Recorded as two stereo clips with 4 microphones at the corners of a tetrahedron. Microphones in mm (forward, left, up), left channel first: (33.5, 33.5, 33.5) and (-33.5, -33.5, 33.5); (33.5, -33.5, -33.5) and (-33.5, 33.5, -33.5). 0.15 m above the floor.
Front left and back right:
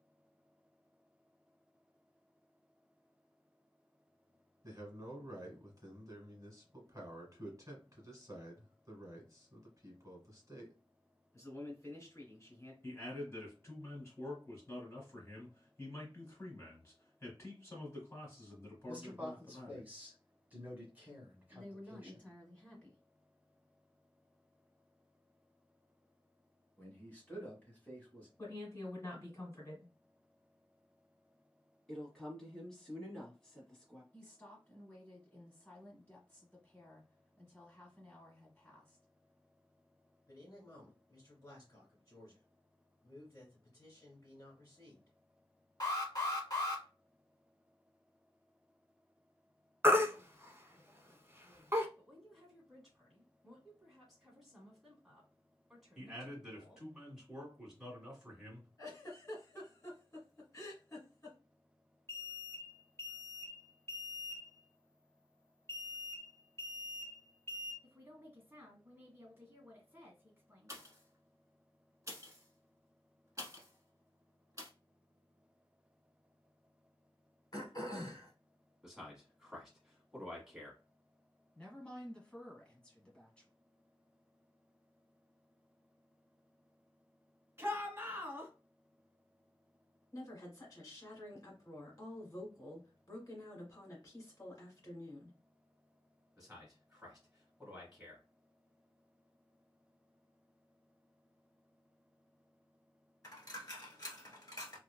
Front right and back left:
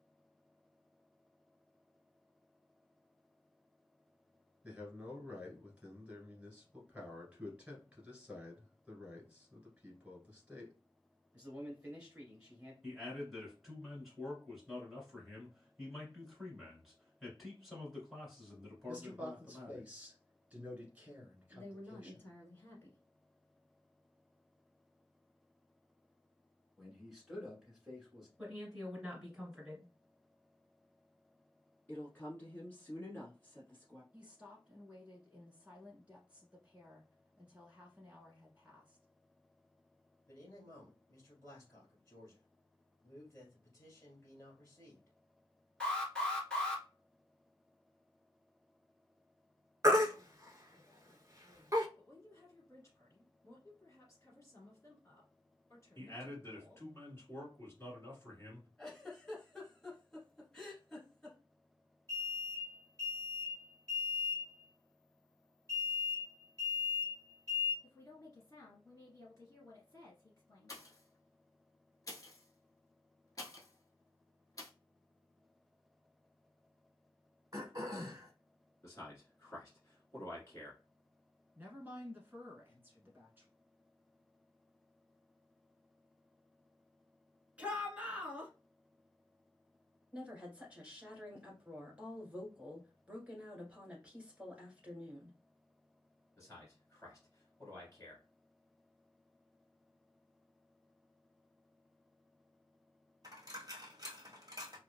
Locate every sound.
4.6 s a man speaking: 160° right, 1.3 m
11.3 s a man speaking: 65° left, 1.7 m
12.8 s a man speaking: 50° left, 1.9 m
18.9 s a man speaking: straight behind, 1.4 m
21.5 s a woman speaking: 15° right, 1.5 m
26.8 s a man speaking: 55° left, 1.7 m
28.4 s a woman speaking: 55° left, 1.9 m
31.9 s a woman speaking: 35° right, 1.2 m
34.1 s a woman speaking: 80° left, 1.1 m
40.3 s a man speaking: 15° left, 1.6 m
45.8 s an alarm: 30° left, 1.2 m
49.8 s a baby crying: 170° left, 0.5 m
52.0 s a woman speaking: 45° right, 1.8 m
56.0 s a man speaking: 50° right, 1.7 m
58.8 s a giggle: 35° left, 1.8 m
62.1 s an alarm: 95° left, 1.1 m
67.8 s a woman speaking: 80° right, 2 m
70.7 s a pop: 85° right, 0.7 m
77.5 s throat clearing: 85° left, 1.2 m
78.8 s a man speaking: 55° right, 1.2 m
81.5 s a woman speaking: 110° left, 1.1 m
87.6 s a shout: 165° right, 1.1 m
90.1 s a woman speaking: 65° left, 1.4 m
96.4 s a man speaking: 65° right, 1.8 m
103.2 s a dropped coin: 95° left, 0.8 m